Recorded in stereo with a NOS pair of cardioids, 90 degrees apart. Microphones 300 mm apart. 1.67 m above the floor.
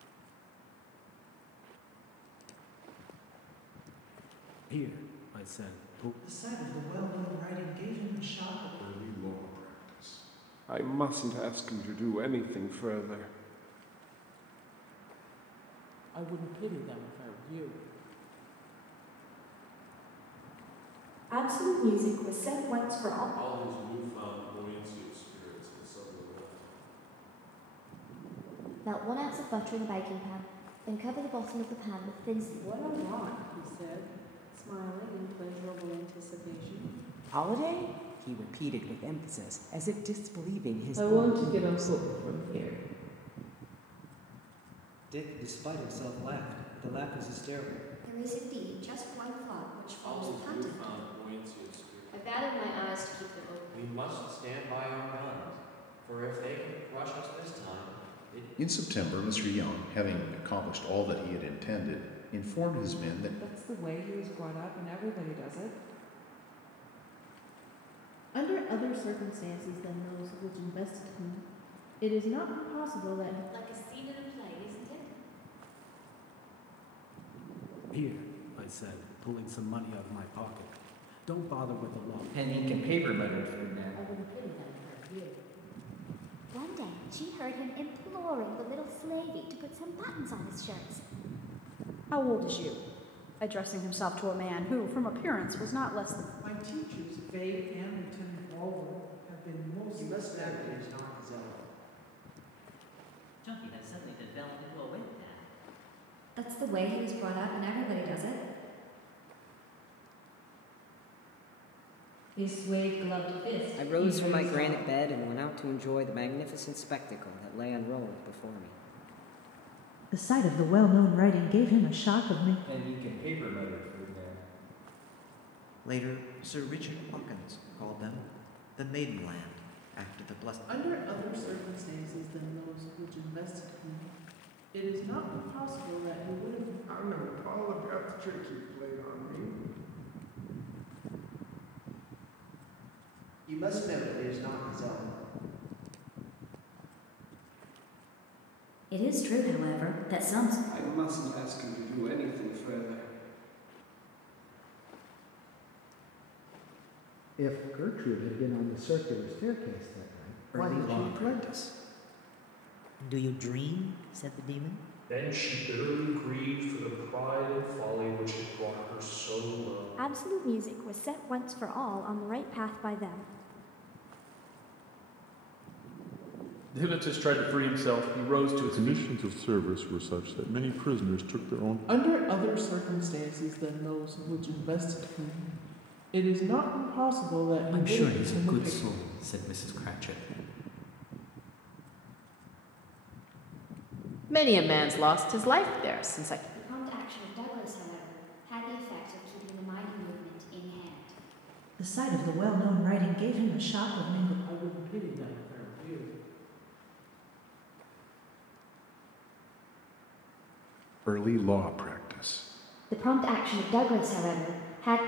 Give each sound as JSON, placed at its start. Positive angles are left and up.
{"t": 4.7, "sound": "a man speaking", "azimuth_deg": 45, "distance_m": 0.6}
{"t": 6.2, "sound": "a woman speaking", "azimuth_deg": -35, "distance_m": 3.0}
{"t": 8.8, "sound": "a man speaking", "azimuth_deg": 40, "distance_m": 1.8}
{"t": 10.7, "sound": "a man speaking", "azimuth_deg": -5, "distance_m": 0.6}
{"t": 16.1, "sound": "a woman speaking", "azimuth_deg": -20, "distance_m": 0.9}
{"t": 21.3, "sound": "a woman speaking", "azimuth_deg": -5, "distance_m": 3.0}
{"t": 23.4, "sound": "a man speaking", "azimuth_deg": 35, "distance_m": 2.5}
{"t": 28.9, "sound": "a woman speaking", "azimuth_deg": -10, "distance_m": 0.6}
{"t": 32.6, "sound": "a woman speaking", "azimuth_deg": -15, "distance_m": 1.8}
{"t": 37.3, "sound": "a woman speaking", "azimuth_deg": -10, "distance_m": 0.7}
{"t": 41.0, "sound": "a woman speaking", "azimuth_deg": -20, "distance_m": 0.9}
{"t": 45.1, "sound": "a man speaking", "azimuth_deg": -20, "distance_m": 1.4}
{"t": 48.1, "sound": "a woman speaking", "azimuth_deg": -55, "distance_m": 1.7}
{"t": 50.0, "sound": "a man speaking", "azimuth_deg": -65, "distance_m": 1.9}
{"t": 52.1, "sound": "a woman speaking", "azimuth_deg": 25, "distance_m": 2.5}
{"t": 53.7, "sound": "a man speaking", "azimuth_deg": -35, "distance_m": 2.5}
{"t": 58.6, "sound": "a man speaking", "azimuth_deg": 30, "distance_m": 1.0}
{"t": 63.4, "sound": "a woman speaking", "azimuth_deg": 0, "distance_m": 0.9}
{"t": 68.3, "sound": "a woman speaking", "azimuth_deg": 25, "distance_m": 0.8}
{"t": 73.5, "sound": "a woman speaking", "azimuth_deg": 15, "distance_m": 2.0}
{"t": 77.9, "sound": "a man speaking", "azimuth_deg": 50, "distance_m": 0.7}
{"t": 82.3, "sound": "a man speaking", "azimuth_deg": -50, "distance_m": 1.3}
{"t": 83.9, "sound": "a woman speaking", "azimuth_deg": 15, "distance_m": 3.0}
{"t": 86.5, "sound": "a woman speaking", "azimuth_deg": -10, "distance_m": 0.9}
{"t": 92.1, "sound": "a woman speaking", "azimuth_deg": 5, "distance_m": 0.8}
{"t": 96.4, "sound": "a woman speaking", "azimuth_deg": 25, "distance_m": 3.5}
{"t": 100.0, "sound": "a woman speaking", "azimuth_deg": -40, "distance_m": 2.0}
{"t": 103.4, "sound": "a man speaking", "azimuth_deg": 45, "distance_m": 1.8}
{"t": 106.4, "sound": "a woman speaking", "azimuth_deg": -50, "distance_m": 1.7}
{"t": 112.4, "sound": "a woman speaking", "azimuth_deg": 20, "distance_m": 3.0}
{"t": 113.8, "sound": "a man speaking", "azimuth_deg": 35, "distance_m": 0.6}
{"t": 120.1, "sound": "a woman speaking", "azimuth_deg": 45, "distance_m": 0.5}
{"t": 122.7, "sound": "a man speaking", "azimuth_deg": -15, "distance_m": 2.5}
{"t": 125.8, "sound": "a man speaking", "azimuth_deg": 45, "distance_m": 0.8}
{"t": 130.7, "sound": "a woman speaking", "azimuth_deg": -45, "distance_m": 1.6}
{"t": 136.9, "sound": "a man speaking", "azimuth_deg": -45, "distance_m": 1.8}
{"t": 143.5, "sound": "a woman speaking", "azimuth_deg": -35, "distance_m": 3.5}
{"t": 148.9, "sound": "a woman speaking", "azimuth_deg": 40, "distance_m": 1.5}
{"t": 150.7, "sound": "a man speaking", "azimuth_deg": -70, "distance_m": 1.6}
{"t": 157.4, "sound": "a man speaking", "azimuth_deg": 50, "distance_m": 0.8}
{"t": 160.5, "sound": "a man speaking", "azimuth_deg": 55, "distance_m": 1.0}
{"t": 163.0, "sound": "a man speaking", "azimuth_deg": 40, "distance_m": 0.6}
{"t": 165.1, "sound": "a man speaking", "azimuth_deg": -35, "distance_m": 2.5}
{"t": 170.0, "sound": "a woman speaking", "azimuth_deg": 5, "distance_m": 0.6}
{"t": 176.7, "sound": "a man speaking", "azimuth_deg": -15, "distance_m": 1.0}
{"t": 178.7, "sound": "a man speaking", "azimuth_deg": -15, "distance_m": 0.5}
{"t": 181.9, "sound": "a woman speaking", "azimuth_deg": -20, "distance_m": 1.2}
{"t": 187.7, "sound": "a man speaking", "azimuth_deg": 65, "distance_m": 0.8}
{"t": 194.3, "sound": "a woman speaking", "azimuth_deg": 10, "distance_m": 0.7}
{"t": 196.6, "sound": "a woman speaking", "azimuth_deg": 15, "distance_m": 2.5}
{"t": 201.8, "sound": "a woman speaking", "azimuth_deg": -50, "distance_m": 1.1}
{"t": 204.4, "sound": "a woman speaking", "azimuth_deg": -5, "distance_m": 2.0}
{"t": 211.1, "sound": "a man speaking", "azimuth_deg": 5, "distance_m": 0.5}
{"t": 212.9, "sound": "a woman speaking", "azimuth_deg": 5, "distance_m": 0.8}